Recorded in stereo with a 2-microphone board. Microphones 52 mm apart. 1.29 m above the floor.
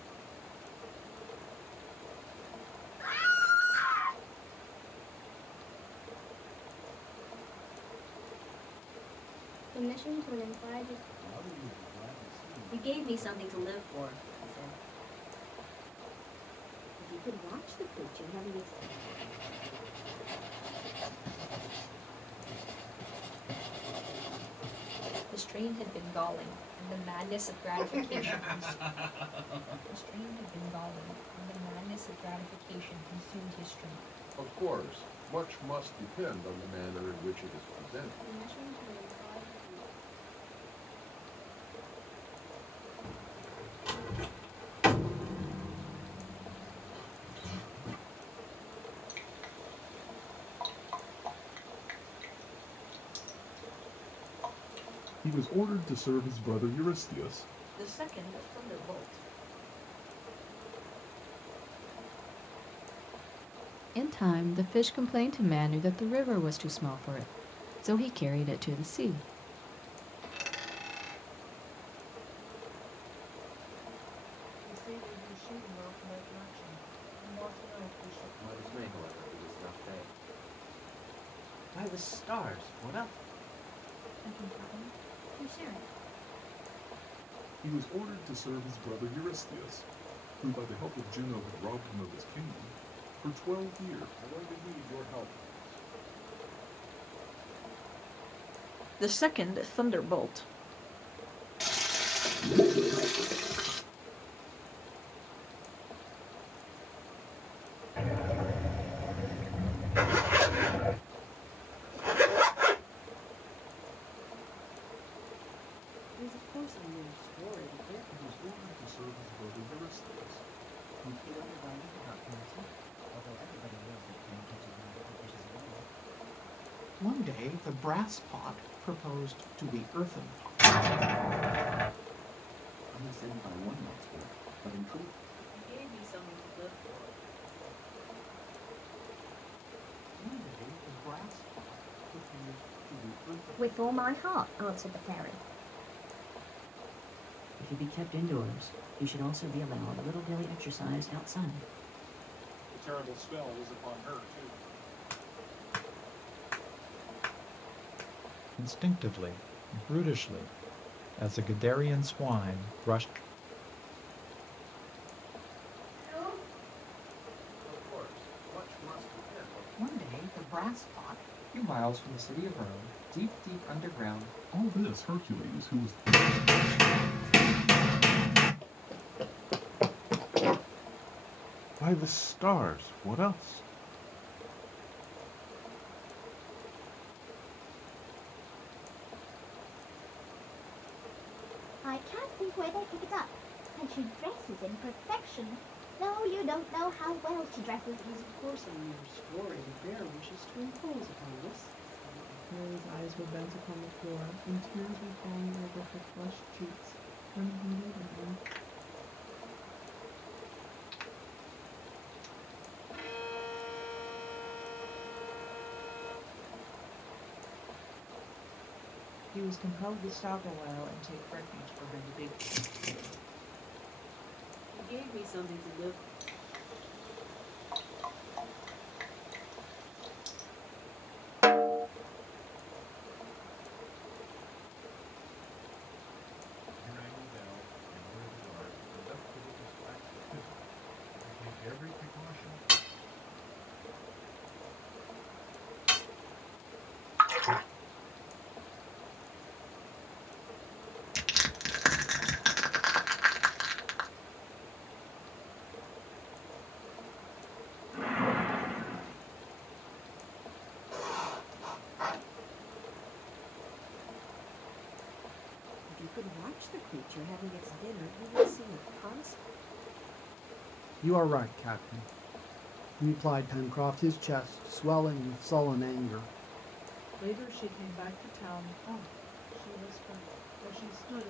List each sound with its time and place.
3.0 s a scream: 45° left (ahead or behind), 1.1 m
9.7 s a woman speaking: 10° right (ahead or behind), 2.5 m
11.1 s a man speaking: centre (ahead or behind), 2.5 m
12.7 s a woman speaking: centre (ahead or behind), 1.8 m
17.0 s a woman speaking: 25° right (ahead or behind), 2 m
18.8 s writing: 25° left (ahead or behind), 2 m
25.3 s a woman speaking: 10° left (ahead or behind), 1.9 m
27.8 s laughter: 25° right (ahead or behind), 3 m
29.9 s a woman speaking: 20° right (ahead or behind), 3 m
34.4 s a man speaking: 25° right (ahead or behind), 2.5 m
38.2 s a woman speaking: 20° right (ahead or behind), 2.5 m
43.0 s a door slam: 15° right (ahead or behind), 2.5 m
49.1 s dripping: 35° right (ahead or behind), 1.0 m
55.2 s a man speaking: 60° left (ahead or behind), 0.6 m
57.8 s a woman speaking: 20° right (ahead or behind), 2.5 m
64.0 s a woman speaking: 5° left (ahead or behind), 0.5 m
70.2 s a dropped coin: 5° right (ahead or behind), 2 m
74.6 s a woman speaking: 5° right (ahead or behind), 2.5 m
78.4 s a man speaking: 55° right (ahead or behind), 1.3 m
81.7 s a man speaking: 20° left (ahead or behind), 1.5 m
84.2 s a woman speaking: 35° left (ahead or behind), 1.9 m
87.6 s a man speaking: 80° right, 1.0 m
94.2 s a man speaking: 5° left (ahead or behind), 2 m
99.0 s a woman speaking: 10° left (ahead or behind), 0.6 m
101.6 s a toilet flushing: centre (ahead or behind), 0.8 m
108.0 s breathing: 25° left (ahead or behind), 1.3 m
110.0 s a zipper: 50° right (ahead or behind), 1.5 m
116.1 s a woman speaking: 65° left (ahead or behind), 0.9 m
118.1 s a man speaking: 45° right (ahead or behind), 1.0 m
121.2 s a man speaking: 10° right (ahead or behind), 3 m
127.0 s a woman speaking: 10° left (ahead or behind), 1.0 m
130.6 s a door slam: 35° left (ahead or behind), 1.9 m
132.9 s a man speaking: 65° right (ahead or behind), 1.2 m
135.5 s a woman speaking: 10° left (ahead or behind), 2.5 m
140.2 s a woman speaking: centre (ahead or behind), 1.8 m
143.6 s a man speaking: 75° right (ahead or behind), 0.5 m
147.6 s a man speaking: 50° right (ahead or behind), 1.5 m
152.7 s a man speaking: 20° right (ahead or behind), 2.5 m
155.1 s a clap: 45° left (ahead or behind), 1.6 m
158.6 s a man speaking: centre (ahead or behind), 0.5 m
163.2 s a finger snap: 20° left (ahead or behind), 0.7 m
165.9 s a child speaking: 45° right (ahead or behind), 0.8 m
167.7 s a man speaking: 20° right (ahead or behind), 2.5 m
169.8 s a woman speaking: centre (ahead or behind), 2.5 m
171.5 s a man speaking: 75° left (ahead or behind), 1.2 m
174.5 s a man speaking: 45° right (ahead or behind), 2.0 m
176.1 s hammering: 10° left (ahead or behind), 1.5 m
178.6 s running footsteps: 25° left (ahead or behind), 1.4 m; by 180.7 s 10° right (ahead or behind), 1.4 m
181.8 s a man speaking: 50° left (ahead or behind), 0.6 m
191.8 s a woman speaking: 20° left (ahead or behind), 0.9 m
198.0 s a woman speaking: 15° left (ahead or behind), 2 m
202.5 s a woman speaking: 55° right (ahead or behind), 0.7 m
208.4 s a pop: 15° left (ahead or behind), 2 m
212.9 s a violin: 30° left (ahead or behind), 2 m
219.3 s a woman speaking: 20° left (ahead or behind), 1.4 m
222.4 s crumpling: 15° left (ahead or behind), 1.2 m
224.7 s a woman speaking: 20° right (ahead or behind), 2.5 m
226.2 s dripping: 20° right (ahead or behind), 1.3 m
231.4 s a snare drum: 60° right (ahead or behind), 0.5 m
236.8 s a man speaking: 25° right (ahead or behind), 3 m
242.7 s hammering: 25° right (ahead or behind), 2.5 m
247.2 s a splash: 45° right (ahead or behind), 0.8 m
251.2 s crushing: 5° right (ahead or behind), 1.2 m
257.9 s a whoosh: 5° right (ahead or behind), 2 m
260.9 s writing: 5° left (ahead or behind), 1.4 m
265.9 s a woman speaking: 45° right (ahead or behind), 0.7 m
268.4 s a whoosh: 25° right (ahead or behind), 1.0 m
271.0 s a man speaking: 90° left, 0.6 m
277.2 s a woman speaking: 55° left (ahead or behind), 1.1 m
278.8 s a woman speaking: 65° right (ahead or behind), 1.2 m